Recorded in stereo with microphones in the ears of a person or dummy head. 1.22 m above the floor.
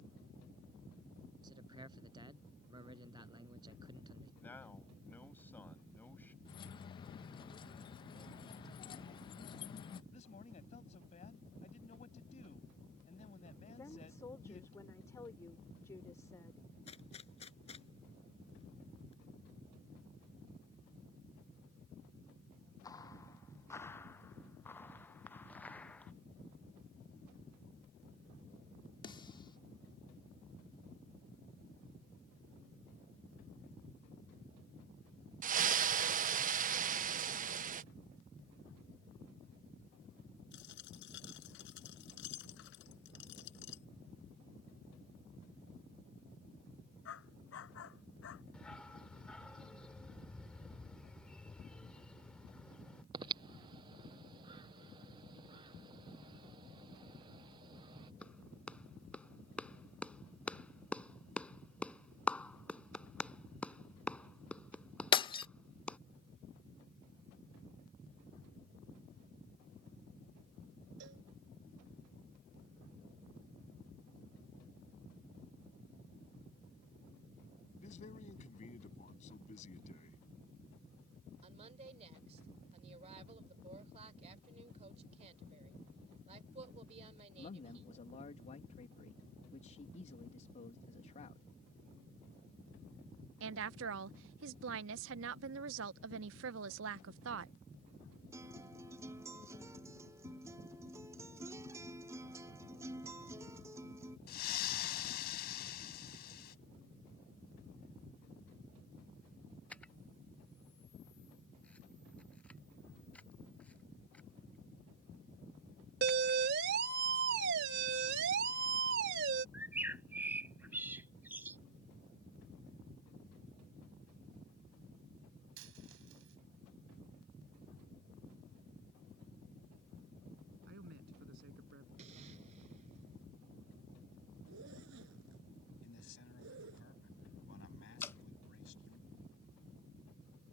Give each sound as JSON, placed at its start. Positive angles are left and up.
{"t": 1.4, "sound": "a man speaking", "side_deg": -25}
{"t": 4.4, "sound": "a man speaking", "side_deg": 15}
{"t": 6.5, "sound": "keys jangling", "side_deg": 30}
{"t": 10.1, "sound": "a man speaking", "side_deg": 40}
{"t": 13.8, "sound": "a woman speaking", "side_deg": 20}
{"t": 16.9, "sound": "a gunshot", "side_deg": 35}
{"t": 22.8, "sound": "footsteps", "side_deg": 20}
{"t": 29.0, "sound": "a snare drum", "side_deg": 25}
{"t": 35.4, "sound": "a splash", "side_deg": -40}
{"t": 40.5, "sound": "a dropped coin", "side_deg": 70}
{"t": 47.0, "sound": "a dog barking", "side_deg": 80}
{"t": 48.5, "sound": "a dog barking", "side_deg": 5}
{"t": 53.1, "sound": "breathing", "side_deg": -20}
{"t": 58.2, "sound": "a clap", "side_deg": 10}
{"t": 65.1, "sound": "breaking glass", "side_deg": 30}
{"t": 71.0, "sound": "a cowbell", "side_deg": -75}
{"t": 77.8, "sound": "a man speaking", "side_deg": 40}
{"t": 81.4, "sound": "a woman speaking", "side_deg": -35}
{"t": 87.4, "sound": "a man speaking", "side_deg": 40}
{"t": 93.4, "sound": "a woman speaking", "side_deg": -70}
{"t": 98.3, "sound": "a guitar", "side_deg": -20}
{"t": 104.3, "sound": "a splash", "side_deg": 55}
{"t": 109.7, "sound": "a camera shutter", "side_deg": 10}
{"t": 116.0, "sound": "a siren", "side_deg": -60}
{"t": 119.5, "sound": "a bird", "side_deg": -10}
{"t": 125.6, "sound": "a dropped coin", "side_deg": -75}
{"t": 130.7, "sound": "a man speaking", "side_deg": -65}
{"t": 132.0, "sound": "an explosion", "side_deg": -40}
{"t": 134.5, "sound": "a zipper", "side_deg": -80}
{"t": 135.8, "sound": "a man speaking", "side_deg": 75}
{"t": 138.0, "sound": "dripping", "side_deg": 15}